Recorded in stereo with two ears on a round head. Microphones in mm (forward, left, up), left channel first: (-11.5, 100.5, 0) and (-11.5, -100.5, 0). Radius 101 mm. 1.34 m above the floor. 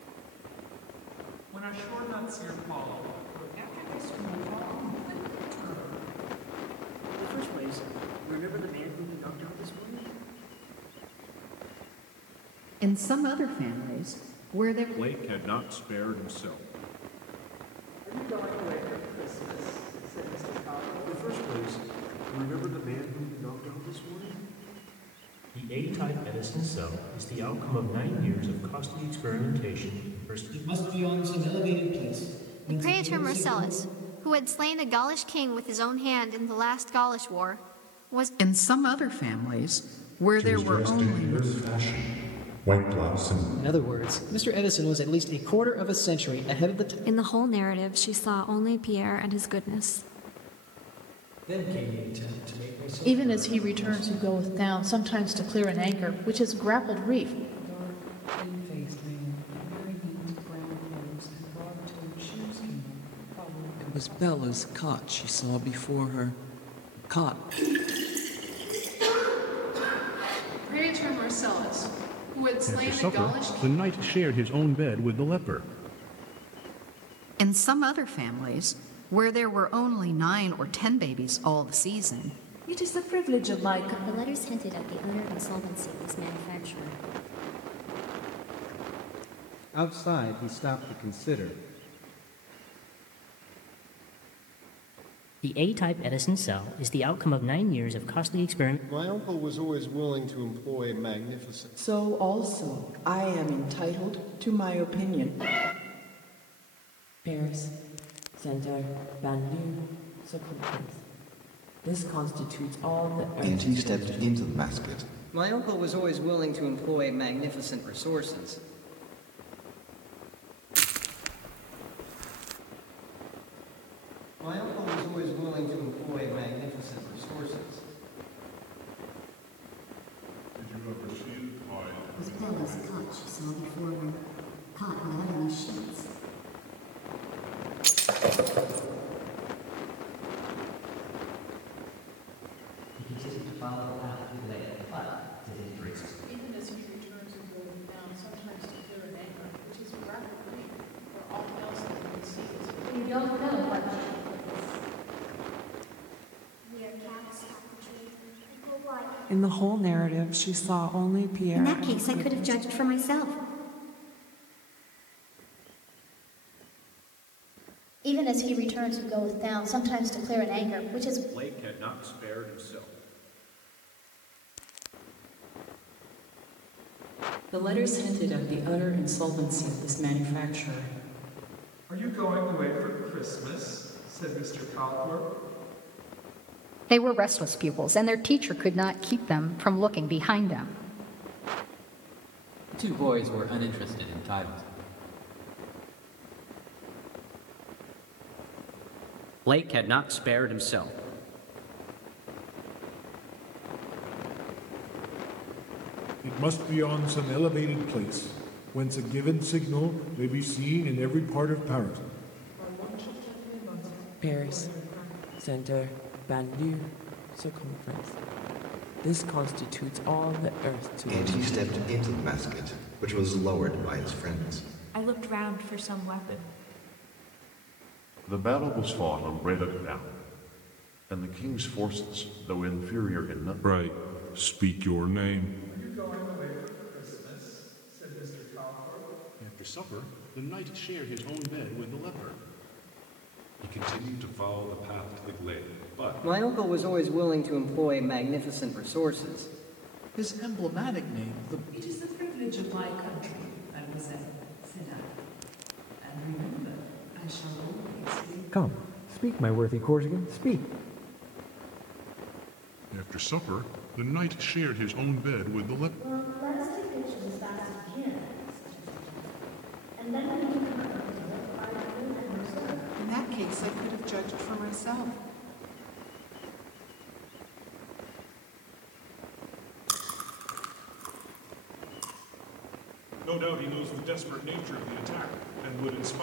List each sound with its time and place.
1.5 s a woman speaking: 65° right (ahead or behind), 8 m; by 3.5 s 80° right, 8.5 m
3.6 s a woman speaking: 35° right (ahead or behind), 7.5 m
7.2 s a man speaking: 65° right (ahead or behind), 3 m
12.8 s a woman speaking: 40° right (ahead or behind), 0.9 m
15.0 s a man speaking: 80° left, 1.1 m
18.1 s a woman speaking: 15° right (ahead or behind), 3 m
21.0 s a man speaking: centre (ahead or behind), 5 m
25.5 s a man speaking: 35° right (ahead or behind), 4 m
30.5 s a man speaking: 35° right (ahead or behind), 7.5 m
32.7 s a woman speaking: 70° right (ahead or behind), 0.5 m
38.4 s a woman speaking: 55° left (ahead or behind), 0.7 m
40.4 s a man speaking: 30° right (ahead or behind), 6 m
43.6 s a man speaking: 25° left (ahead or behind), 1.2 m
47.1 s a woman speaking: 60° left (ahead or behind), 0.6 m
51.5 s a man speaking: 45° right (ahead or behind), 4 m
53.0 s a woman speaking: 5° right (ahead or behind), 1.8 m
57.6 s a woman speaking: 10° left (ahead or behind), 6 m
63.8 s a woman speaking: 50° left (ahead or behind), 0.9 m
67.5 s a splash: 70° right (ahead or behind), 5 m
69.0 s a cough: 70° right (ahead or behind), 4.5 m
70.5 s a woman speaking: 60° right (ahead or behind), 4 m
72.7 s a man speaking: 10° right (ahead or behind), 0.5 m
77.4 s a woman speaking: 75° right (ahead or behind), 0.6 m
82.7 s a woman speaking: 15° left (ahead or behind), 2.5 m
84.1 s a woman speaking: 35° left (ahead or behind), 1.9 m
89.7 s a man speaking: 45° left (ahead or behind), 0.7 m
95.4 s a man speaking: 35° left (ahead or behind), 0.6 m
98.9 s a man speaking: 20° right (ahead or behind), 1.2 m
101.8 s a woman speaking: 20° right (ahead or behind), 2.5 m
105.4 s a cat meowing: 5° left (ahead or behind), 0.9 m
107.2 s a woman speaking: 35° left (ahead or behind), 2 m
113.4 s a man speaking: 20° right (ahead or behind), 1.7 m
115.3 s a man speaking: 55° right (ahead or behind), 1.8 m
120.8 s crushing: 45° right (ahead or behind), 0.5 m
124.4 s a man speaking: 10° right (ahead or behind), 9 m
130.6 s a man speaking: 50° right (ahead or behind), 6.5 m
132.1 s a woman speaking: 50° left (ahead or behind), 10 m
137.8 s breaking glass: 40° right (ahead or behind), 1.5 m
143.0 s a man speaking: 5° left (ahead or behind), 9.5 m
146.3 s a woman speaking: 80° right, 5.5 m
152.9 s a woman speaking: 10° right (ahead or behind), 8 m
156.6 s a woman speaking: 75° right (ahead or behind), 4.5 m
159.3 s a woman speaking: 10° right (ahead or behind), 1.4 m
161.6 s a woman speaking: 45° left (ahead or behind), 2 m
168.0 s a woman speaking: 15° right (ahead or behind), 3 m
171.3 s a man speaking: 60° right (ahead or behind), 3.5 m
177.5 s a woman speaking: 45° right (ahead or behind), 4.5 m
181.9 s a woman speaking: 70° right (ahead or behind), 9 m
186.9 s a woman speaking: 5° right (ahead or behind), 0.7 m
192.7 s a man speaking: 20° right (ahead or behind), 2.5 m
199.5 s a man speaking: 60° right (ahead or behind), 0.7 m
206.2 s a man speaking: 10° left (ahead or behind), 1.3 m
212.6 s a woman speaking: 55° left (ahead or behind), 5.5 m
214.2 s a woman speaking: 45° left (ahead or behind), 0.8 m
221.1 s a man speaking: 45° right (ahead or behind), 3.5 m
224.9 s a woman speaking: 80° right, 1.7 m
228.3 s a man speaking: 5° right (ahead or behind), 2.5 m
233.6 s a man speaking: 55° right (ahead or behind), 1.0 m
235.7 s a woman speaking: 45° right (ahead or behind), 6.5 m
239.4 s a man speaking: 25° left (ahead or behind), 2.5 m
243.6 s a man speaking: 65° right (ahead or behind), 4 m
246.2 s a man speaking: 10° right (ahead or behind), 1.8 m
250.2 s a man speaking: centre (ahead or behind), 3 m
251.7 s a woman speaking: 45° right (ahead or behind), 8.5 m
258.5 s a man speaking: 10° left (ahead or behind), 0.6 m
262.9 s a man speaking: 75° right (ahead or behind), 1.0 m
266.0 s a woman speaking: 40° right (ahead or behind), 7 m
273.0 s a woman speaking: 70° right (ahead or behind), 2.5 m
279.9 s chewing: 70° right (ahead or behind), 3 m
283.2 s a man speaking: 65° right (ahead or behind), 3 m